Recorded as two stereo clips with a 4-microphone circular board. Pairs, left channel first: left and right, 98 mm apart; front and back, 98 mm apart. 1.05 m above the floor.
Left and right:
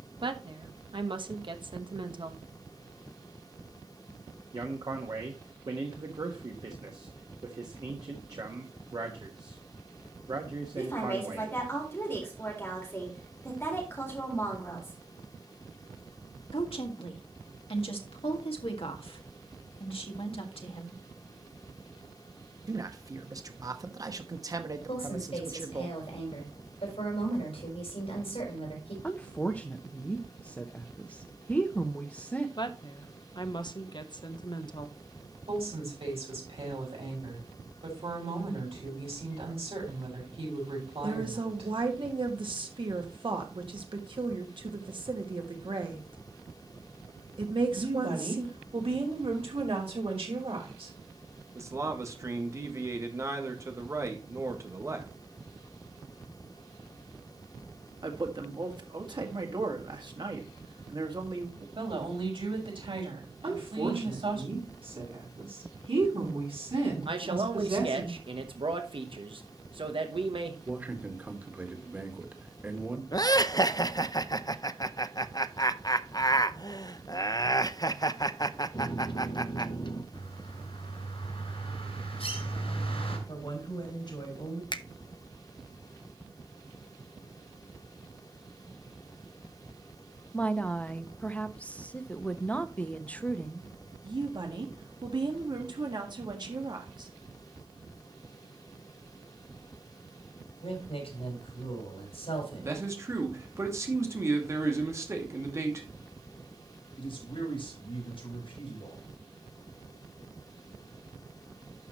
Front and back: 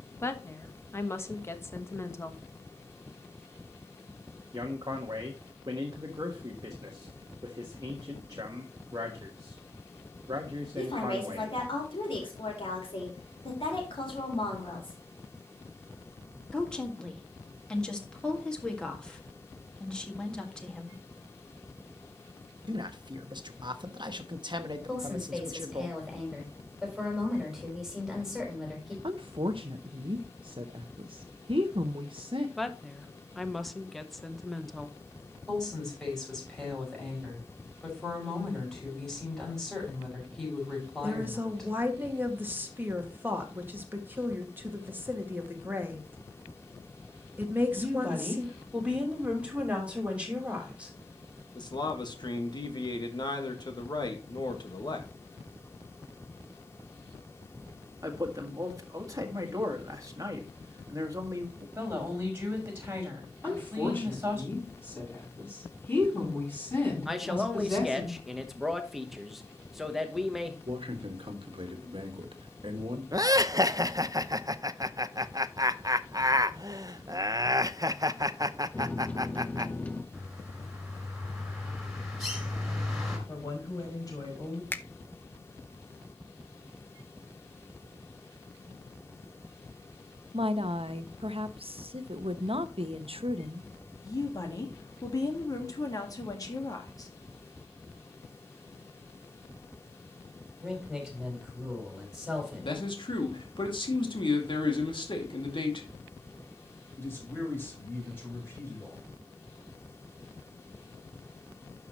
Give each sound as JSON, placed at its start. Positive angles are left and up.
{"t": 0.2, "sound": "a woman speaking", "azimuth_deg": -60, "distance_m": 1.1}
{"t": 4.5, "sound": "a man speaking", "azimuth_deg": -135, "distance_m": 1.2}
{"t": 10.8, "sound": "a woman speaking", "azimuth_deg": 25, "distance_m": 4.0}
{"t": 16.5, "sound": "a woman speaking", "azimuth_deg": 80, "distance_m": 1.8}
{"t": 22.7, "sound": "a man speaking", "azimuth_deg": -140, "distance_m": 1.0}
{"t": 24.9, "sound": "a woman speaking", "azimuth_deg": 95, "distance_m": 4.0}
{"t": 29.0, "sound": "a woman speaking", "azimuth_deg": 160, "distance_m": 0.7}
{"t": 32.6, "sound": "a woman speaking", "azimuth_deg": 90, "distance_m": 0.9}
{"t": 35.5, "sound": "a woman speaking", "azimuth_deg": -85, "distance_m": 5.5}
{"t": 41.0, "sound": "a woman speaking", "azimuth_deg": -110, "distance_m": 1.9}
{"t": 47.7, "sound": "a woman speaking", "azimuth_deg": -100, "distance_m": 3.5}
{"t": 51.5, "sound": "a man speaking", "azimuth_deg": -35, "distance_m": 1.5}
{"t": 58.0, "sound": "a man speaking", "azimuth_deg": -125, "distance_m": 1.9}
{"t": 61.8, "sound": "a woman speaking", "azimuth_deg": -110, "distance_m": 5.5}
{"t": 63.4, "sound": "a woman speaking", "azimuth_deg": -65, "distance_m": 6.0}
{"t": 67.0, "sound": "a man speaking", "azimuth_deg": -95, "distance_m": 1.0}
{"t": 70.7, "sound": "a man speaking", "azimuth_deg": -160, "distance_m": 1.6}
{"t": 73.1, "sound": "laughter", "azimuth_deg": 135, "distance_m": 0.6}
{"t": 78.7, "sound": "a microwave", "azimuth_deg": 75, "distance_m": 0.8}
{"t": 80.1, "sound": "a bird", "azimuth_deg": 95, "distance_m": 3.5}
{"t": 83.3, "sound": "a woman speaking", "azimuth_deg": 50, "distance_m": 5.5}
{"t": 84.7, "sound": "a finger snap", "azimuth_deg": 70, "distance_m": 0.6}
{"t": 90.3, "sound": "a woman speaking", "azimuth_deg": 165, "distance_m": 0.8}
{"t": 94.0, "sound": "a woman speaking", "azimuth_deg": -50, "distance_m": 1.6}
{"t": 100.6, "sound": "a man speaking", "azimuth_deg": 95, "distance_m": 4.5}
{"t": 102.6, "sound": "a man speaking", "azimuth_deg": -30, "distance_m": 2.0}
{"t": 106.9, "sound": "a man speaking", "azimuth_deg": 65, "distance_m": 5.5}